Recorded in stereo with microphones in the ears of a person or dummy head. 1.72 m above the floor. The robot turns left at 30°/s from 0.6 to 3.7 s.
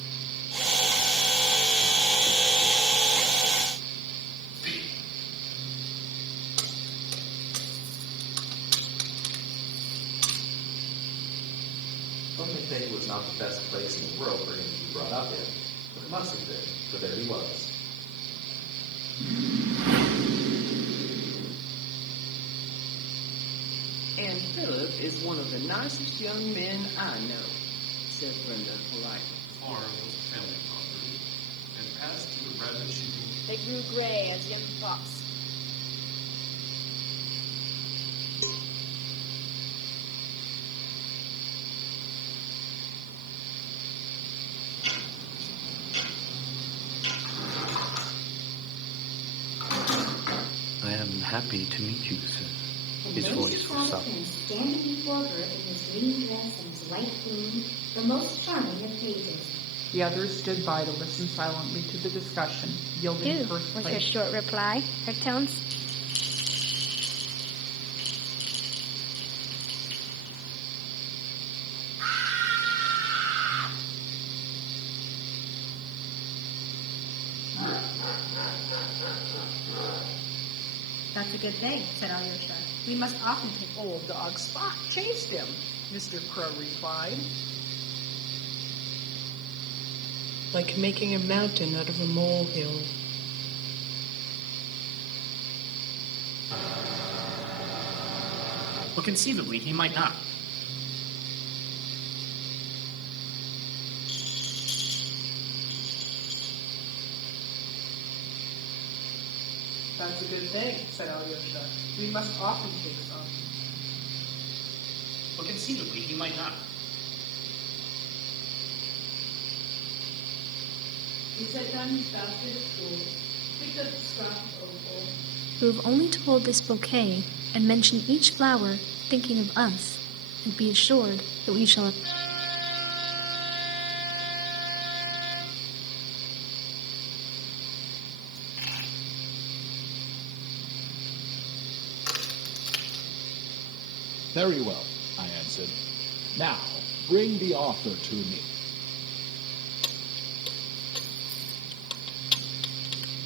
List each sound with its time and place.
4.5 s whispering: 65° left (ahead or behind), 5.5 m
6.6 s keys jangling: 60° right (ahead or behind), 3.5 m
12.3 s a man speaking: 5° right (ahead or behind), 5 m
19.2 s a whoosh: 60° right (ahead or behind), 1.3 m
24.2 s a woman speaking: 60° left (ahead or behind), 2.5 m
29.5 s a man speaking: 70° right (ahead or behind), 5 m
33.5 s a woman speaking: 35° left (ahead or behind), 1.2 m
38.4 s a cowbell: 15° left (ahead or behind), 0.5 m
44.7 s ticking: 35° left (ahead or behind), 4 m
47.2 s a drawer: 75° left (ahead or behind), 8 m
50.8 s a man speaking: 5° right (ahead or behind), 1.1 m
53.0 s a woman speaking: 50° left (ahead or behind), 6 m
59.9 s a woman speaking: 5° left (ahead or behind), 1.2 m
63.2 s a woman speaking: 10° left (ahead or behind), 0.6 m
65.7 s a bell: 55° left (ahead or behind), 7 m
72.0 s a scream: 70° right (ahead or behind), 4 m
77.5 s laughter: 40° left (ahead or behind), 3 m
81.2 s a woman speaking: 75° left (ahead or behind), 3 m
83.8 s a woman speaking: 20° left (ahead or behind), 1.4 m
90.5 s a woman speaking: 50° right (ahead or behind), 1.2 m
96.5 s a microwave: centre (ahead or behind), 4 m
99.0 s a man speaking: 55° right (ahead or behind), 1.3 m
104.1 s a rattle: 70° left (ahead or behind), 7.5 m
110.0 s a woman speaking: 25° left (ahead or behind), 4 m
115.4 s a man speaking: centre (ahead or behind), 7 m
121.3 s a woman speaking: 55° left (ahead or behind), 6 m
125.6 s a woman speaking: 60° right (ahead or behind), 0.7 m
132.0 s a trumpet: 55° left (ahead or behind), 9.5 m
138.3 s a dropped coin: 50° left (ahead or behind), 2.5 m
142.1 s a crack: 80° left, 2.5 m
144.3 s a man speaking: 30° right (ahead or behind), 0.5 m
149.8 s keys jangling: 25° left (ahead or behind), 1.2 m